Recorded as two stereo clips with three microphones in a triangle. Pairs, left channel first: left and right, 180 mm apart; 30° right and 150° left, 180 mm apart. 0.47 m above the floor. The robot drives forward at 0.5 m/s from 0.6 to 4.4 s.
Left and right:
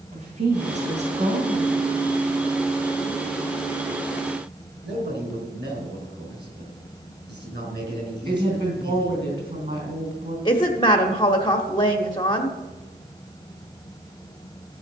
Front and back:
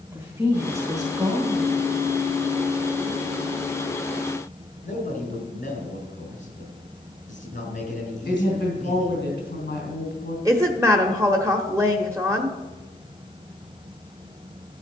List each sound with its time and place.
0.1 s a woman speaking: 130° right, 2.5 m; by 1.8 s 140° right, 3 m
4.8 s a man speaking: 75° right, 5 m
8.2 s a woman speaking: 60° right, 3.5 m
10.4 s a woman speaking: 105° left, 0.9 m